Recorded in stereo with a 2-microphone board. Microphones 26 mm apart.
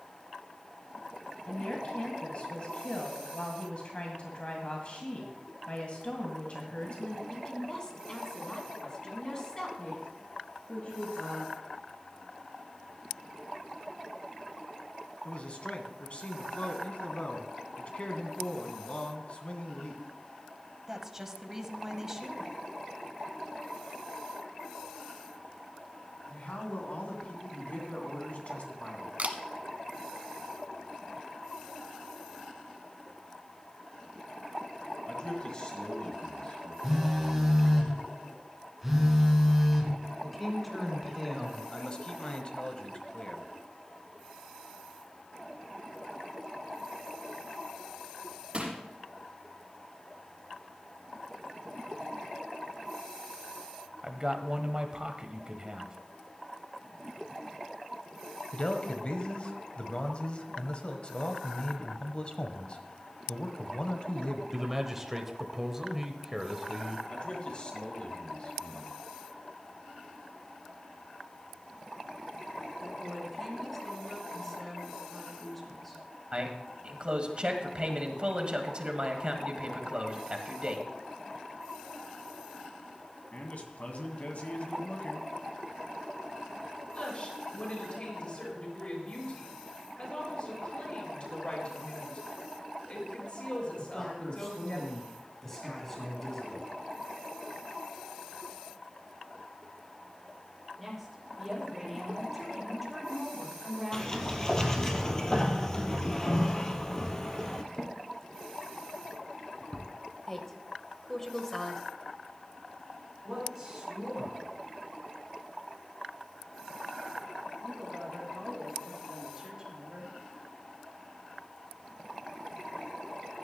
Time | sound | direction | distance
1.5 | a woman speaking | 45° left (ahead or behind) | 2 m
7.3 | a woman speaking | 30° left (ahead or behind) | 3 m
9.8 | a woman speaking | 55° left (ahead or behind) | 3.5 m
15.2 | a man speaking | 50° left (ahead or behind) | 2 m
20.9 | a woman speaking | 15° right (ahead or behind) | 1.5 m
26.3 | a man speaking | 60° left (ahead or behind) | 3 m
29.2 | a camera shutter | 60° right (ahead or behind) | 1.1 m
35.1 | a man speaking | 35° left (ahead or behind) | 2.0 m
36.8 | a phone buzzing | 5° right (ahead or behind) | 2.5 m
40.2 | a woman speaking | centre (ahead or behind) | 3 m
41.7 | a man speaking | 35° left (ahead or behind) | 1.4 m
48.5 | crushing | 45° right (ahead or behind) | 5.5 m
54.0 | a man speaking | 30° right (ahead or behind) | 1.1 m
58.5 | a man speaking | 45° left (ahead or behind) | 1.3 m
64.5 | a man speaking | 10° right (ahead or behind) | 1.0 m
67.1 | a man speaking | 35° left (ahead or behind) | 2 m
72.8 | a woman speaking | 10° left (ahead or behind) | 3.5 m
76.3 | a man speaking | 40° right (ahead or behind) | 1.7 m
83.3 | a man speaking | 60° left (ahead or behind) | 2 m
86.9 | a woman speaking | 45° left (ahead or behind) | 6 m
93.8 | a man speaking | 20° left (ahead or behind) | 3 m
100.8 | a woman speaking | centre (ahead or behind) | 6.5 m
103.9 | a sliding door | 25° left (ahead or behind) | 1.4 m
107.7 | a drawer | 35° left (ahead or behind) | 1.7 m
110.3 | a woman speaking | 15° left (ahead or behind) | 1.2 m
113.2 | a man speaking | centre (ahead or behind) | 5 m
117.6 | a woman speaking | 20° right (ahead or behind) | 4.5 m